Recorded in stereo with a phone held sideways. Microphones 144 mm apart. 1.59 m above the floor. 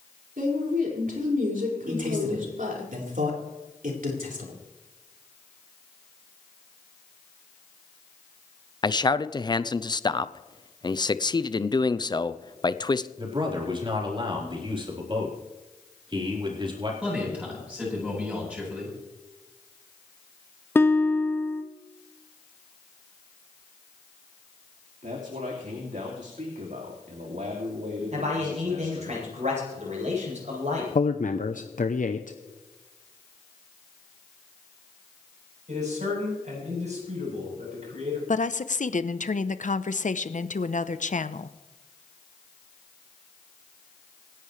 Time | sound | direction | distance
0.4 | a woman speaking | 70° right (ahead or behind) | 5 m
1.9 | a man speaking | 70° right (ahead or behind) | 4.5 m
8.8 | a man speaking | 30° left (ahead or behind) | 0.6 m
13.2 | a man speaking | 35° right (ahead or behind) | 4 m
17.0 | a man speaking | 10° right (ahead or behind) | 9.5 m
20.8 | a guitar | 15° left (ahead or behind) | 0.8 m
25.0 | a man speaking | 60° right (ahead or behind) | 2.5 m
28.1 | a man speaking | 55° right (ahead or behind) | 9 m
30.9 | a man speaking | 65° left (ahead or behind) | 0.8 m
35.7 | a man speaking | 55° right (ahead or behind) | 10 m
38.3 | a woman speaking | 60° left (ahead or behind) | 0.8 m